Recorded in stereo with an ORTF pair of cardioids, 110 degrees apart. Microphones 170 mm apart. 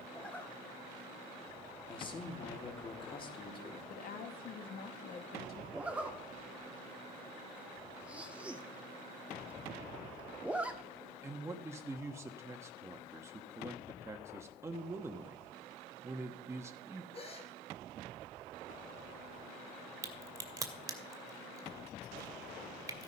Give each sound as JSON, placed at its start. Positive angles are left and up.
{"t": 0.1, "sound": "a zipper", "azimuth_deg": 10, "distance_m": 2.5}
{"t": 1.9, "sound": "a man speaking", "azimuth_deg": 30, "distance_m": 2.5}
{"t": 3.9, "sound": "a woman speaking", "azimuth_deg": 65, "distance_m": 2.0}
{"t": 5.7, "sound": "a zipper", "azimuth_deg": -5, "distance_m": 1.3}
{"t": 11.2, "sound": "a man speaking", "azimuth_deg": -15, "distance_m": 1.2}
{"t": 17.1, "sound": "a gasp", "azimuth_deg": 35, "distance_m": 3.5}
{"t": 20.0, "sound": "a crack", "azimuth_deg": -20, "distance_m": 2.0}